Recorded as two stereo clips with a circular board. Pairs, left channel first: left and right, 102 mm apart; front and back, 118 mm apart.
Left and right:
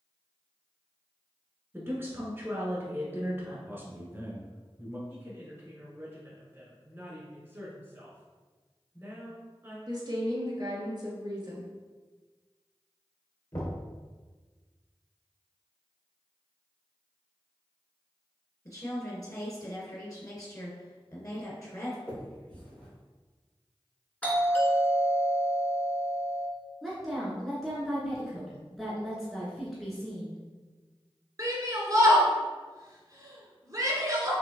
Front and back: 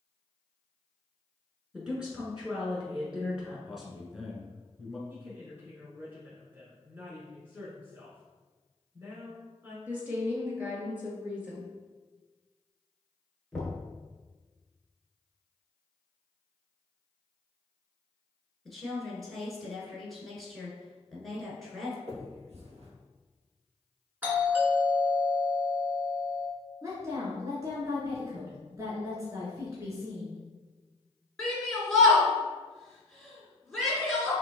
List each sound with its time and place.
1.7 s a woman speaking: 105° right, 1.3 m
3.7 s a man speaking: 95° right, 1.1 m
5.1 s a woman speaking: 130° right, 1.2 m
9.9 s a woman speaking: 110° right, 1.9 m
13.5 s knocking: 85° left, 1.4 m
18.6 s a woman speaking: 85° left, 1.4 m
22.1 s a finger snap: 170° left, 2.0 m
24.2 s a doorbell: 135° left, 1.5 m
26.8 s a woman speaking: 175° left, 1.4 m
31.4 s a shout: 90° right, 2.0 m